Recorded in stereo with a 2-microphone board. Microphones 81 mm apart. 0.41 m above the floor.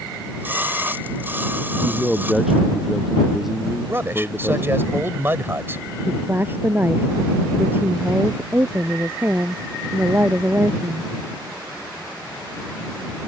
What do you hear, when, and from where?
0.1 s a splash: 25° right (ahead or behind)
1.8 s a man speaking: centre (ahead or behind)
3.9 s a man speaking: 30° right (ahead or behind)
6.1 s a woman speaking: 25° right (ahead or behind)